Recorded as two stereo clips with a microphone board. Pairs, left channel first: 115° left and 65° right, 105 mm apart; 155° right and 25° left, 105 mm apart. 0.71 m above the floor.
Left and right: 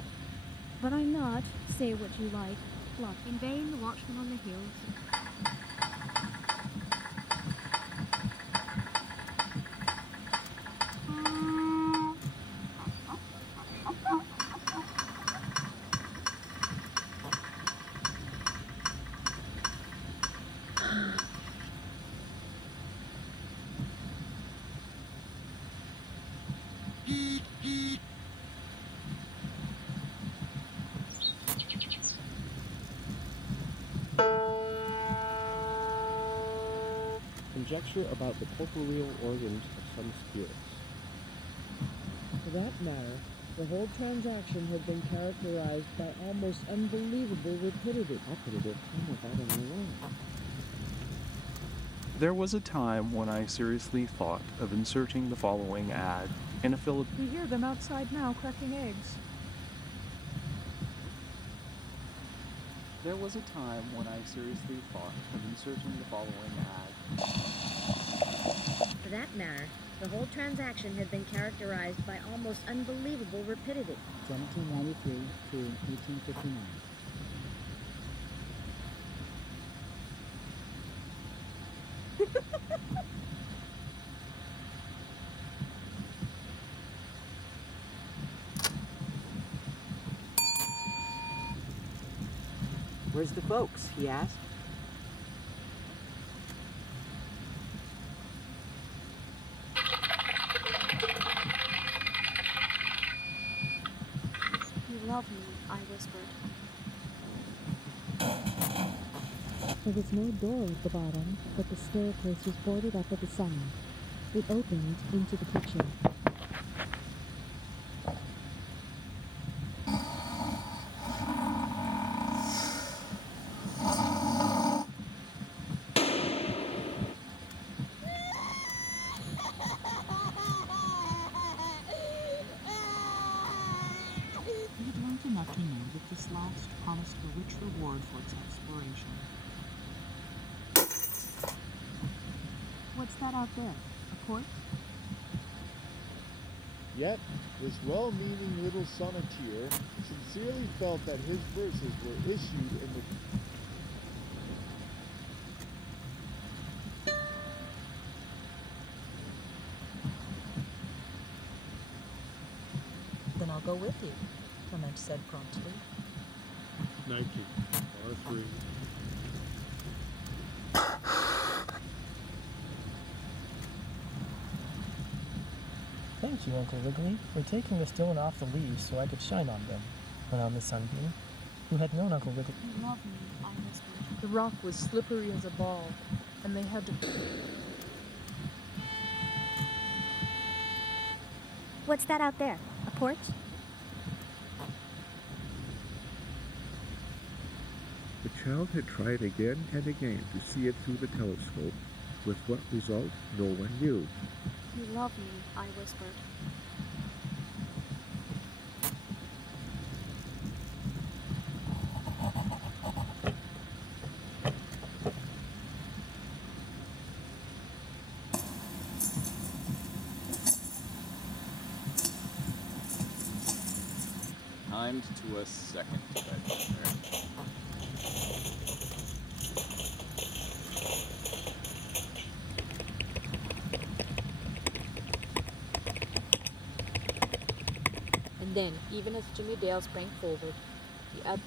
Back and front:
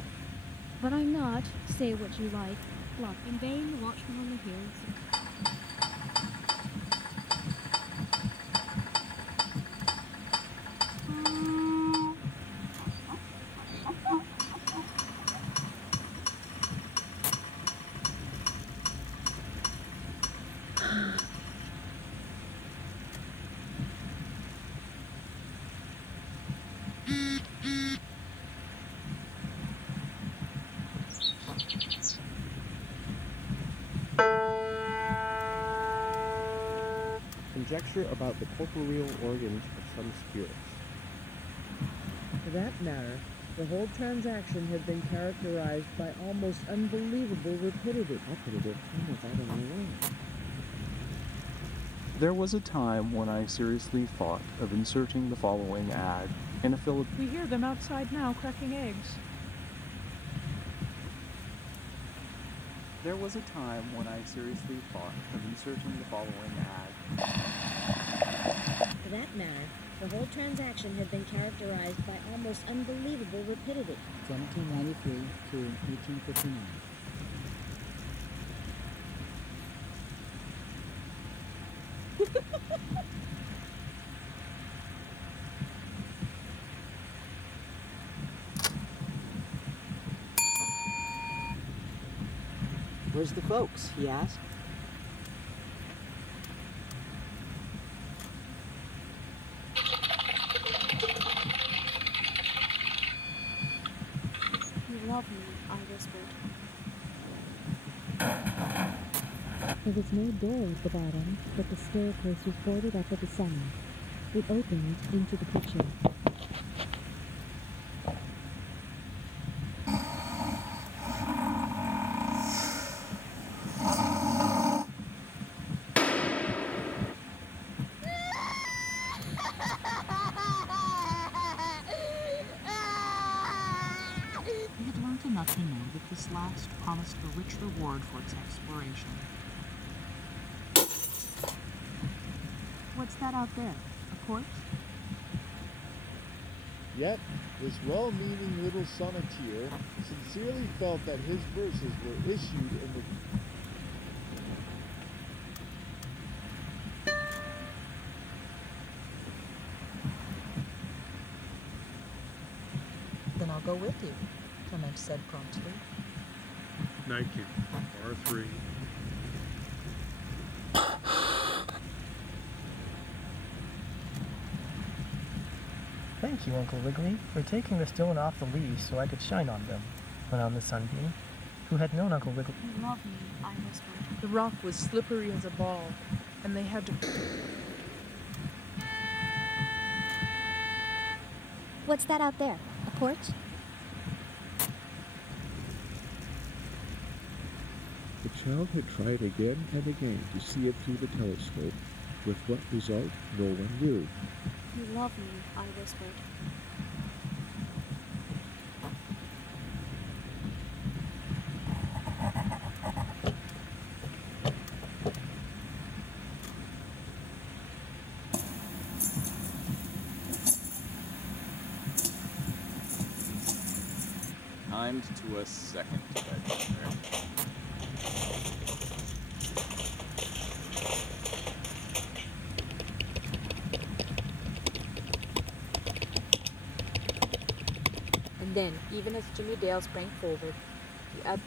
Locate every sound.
0.8 s a woman speaking: 80° left
3.2 s a woman speaking: 170° right
5.0 s a rattle: 175° right
11.1 s a shout: 5° left
14.4 s a rattle: 150° right
20.8 s breathing: 25° right
27.1 s a phone buzzing: 75° right
31.1 s a bird: 140° right
34.2 s a piano: 105° left
37.5 s a man speaking: 140° left
42.5 s a woman speaking: 140° left
48.3 s a man speaking: 35° left
52.1 s a woman speaking: 155° right
57.2 s a woman speaking: 90° right
63.0 s a woman speaking: 95° right
67.2 s boiling: 130° left
69.0 s a woman speaking: 170° right
74.2 s a man speaking: 170° left
82.2 s a giggle: 45° left
88.6 s a crack: 155° left
90.4 s a bell: 110° left
93.1 s a man speaking: 50° left
99.8 s typing on a keyboard: 5° left
104.9 s a woman speaking: 165° right
108.2 s a rattle: 50° right
109.8 s a woman speaking: 165° right
115.5 s running footsteps: 15° left; by 117.0 s straight ahead
118.0 s knocking: 170° left
119.9 s snoring: 75° left
126.0 s a gunshot: 125° left
128.0 s crying: 120° left
134.8 s a woman speaking: 65° right
140.8 s breaking glass: 175° left
142.9 s a woman speaking: 80° left
146.9 s a man speaking: 160° left
157.1 s a guitar: 55° right
163.3 s a woman speaking: 155° left
167.1 s a man speaking: 75° right
170.7 s breathing: 55° left
176.2 s a man speaking: 80° right
182.6 s a woman speaking: 60° right
184.2 s a woman speaking: 105° left
187.0 s a gunshot: 150° left
188.8 s a violin: 50° right
191.9 s a woman speaking: 45° left
198.2 s a man speaking: 45° left
204.8 s a woman speaking: 170° right
211.7 s writing: 90° left
213.2 s a thud: 135° right
218.3 s keys jangling: 25° left
224.7 s a man speaking: 70° left
226.2 s cutlery clinking: 120° left
232.5 s typing on a keyboard: 40° left
238.4 s a woman speaking: 105° right